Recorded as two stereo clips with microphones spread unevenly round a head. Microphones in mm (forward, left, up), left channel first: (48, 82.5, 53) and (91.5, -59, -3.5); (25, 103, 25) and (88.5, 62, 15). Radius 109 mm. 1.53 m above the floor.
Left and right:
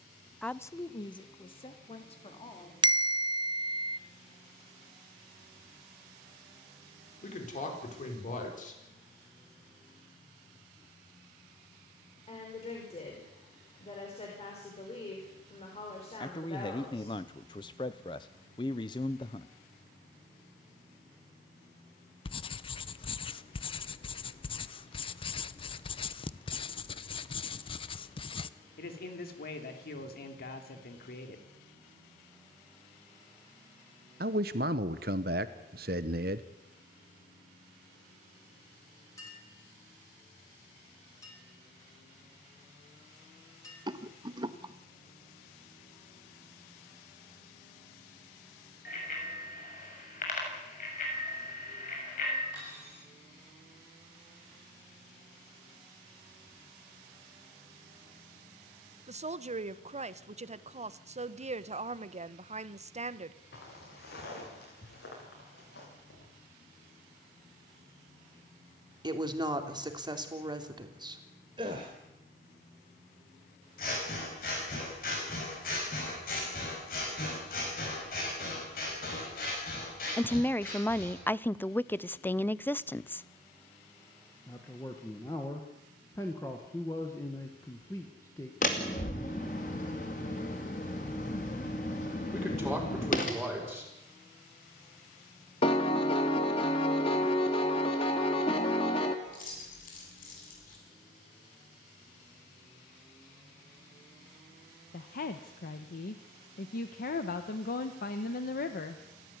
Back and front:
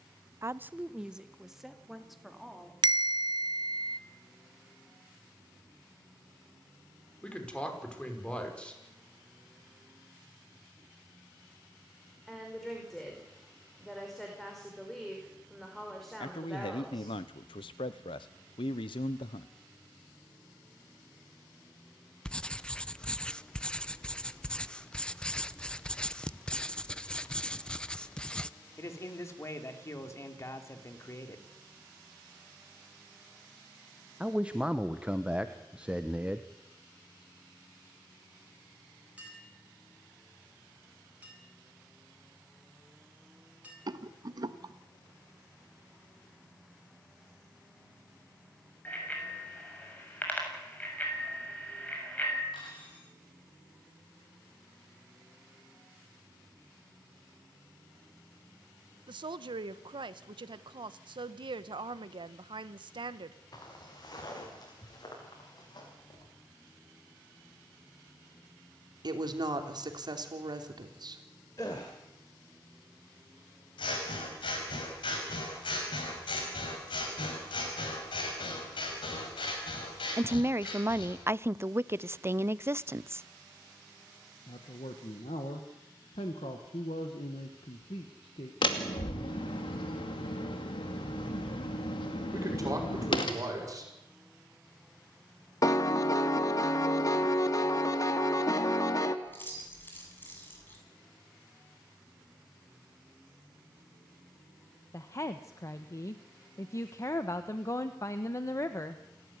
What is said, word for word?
Absolute music was set once for all. We could talk between bites. And the drink did, that I steadfastly believe from the holler sound After of we the had eaten a lunch which was spread for us, we resumed the hunt. It is in this way that heroes and gods have been created. I wish Mama would come back, said Ned. The soldiery of Christ, which it had cost so dear to arm again behind the standard. It was not a successful residence. Ugh. And to marry for money, I think the wickedest thing in existence. After working an hour, Pencroft, who was in a complete state. We could talk between bites. The heads, cried he. If you care about them, go and find them in the river.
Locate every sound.
0.4 s a woman speaking: 20° left, 0.8 m; by 2.7 s 60° left, 4.5 m
2.8 s a bell: 15° right, 0.5 m
7.2 s a man speaking: 75° left, 5.5 m
12.3 s a woman speaking: 60° left, 5.5 m
16.2 s a man speaking: straight behind, 0.8 m
22.2 s writing: 75° left, 0.7 m
28.8 s a man speaking: 100° left, 3.5 m
34.2 s a man speaking: 120° right, 0.8 m
39.2 s a clink: 40° left, 8.5 m
43.9 s a rattle: straight ahead, 1.3 m
48.9 s a bicycle bell: 80° left, 7.5 m
52.5 s cutlery clinking: 160° right, 8.5 m
59.1 s a woman speaking: 25° right, 1.1 m
63.5 s footsteps: 120° left, 7 m; by 66.3 s 125° left, 9 m
69.0 s a woman speaking: 10° right, 3.5 m
71.6 s a gasp: 150° right, 2.5 m
73.8 s scissors: 155° left, 6 m
80.2 s a woman speaking: 25° left, 0.7 m
84.5 s a man speaking: 175° right, 1.6 m
88.6 s a door slam: 160° left, 2 m
92.3 s a man speaking: 20° left, 6 m
95.6 s a piano: 135° left, 1.4 m
99.2 s keys jangling: 85° left, 8 m
104.9 s a woman speaking: 100° left, 1.2 m